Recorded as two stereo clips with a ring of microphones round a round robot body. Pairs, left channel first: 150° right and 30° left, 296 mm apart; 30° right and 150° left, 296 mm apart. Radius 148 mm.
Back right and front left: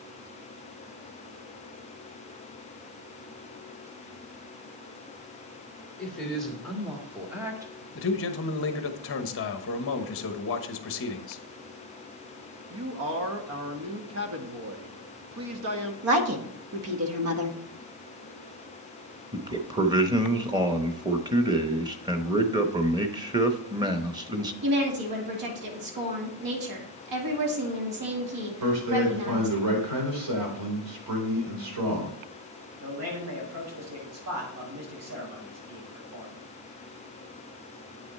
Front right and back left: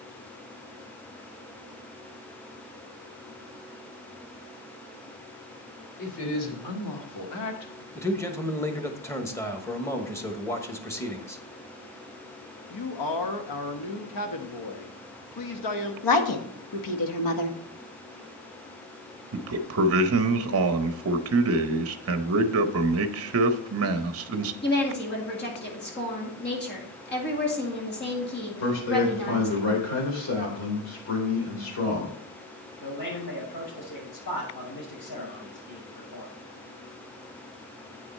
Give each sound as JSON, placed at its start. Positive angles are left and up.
{"t": 6.0, "sound": "a woman speaking", "azimuth_deg": -65, "distance_m": 2.5}
{"t": 8.0, "sound": "a man speaking", "azimuth_deg": -110, "distance_m": 1.1}
{"t": 12.7, "sound": "a man speaking", "azimuth_deg": -15, "distance_m": 1.3}
{"t": 16.0, "sound": "a woman speaking", "azimuth_deg": -10, "distance_m": 1.3}
{"t": 19.3, "sound": "a man speaking", "azimuth_deg": 105, "distance_m": 0.8}
{"t": 24.6, "sound": "a woman speaking", "azimuth_deg": 25, "distance_m": 1.9}
{"t": 28.6, "sound": "a man speaking", "azimuth_deg": 10, "distance_m": 4.0}
{"t": 32.8, "sound": "a man speaking", "azimuth_deg": -5, "distance_m": 5.5}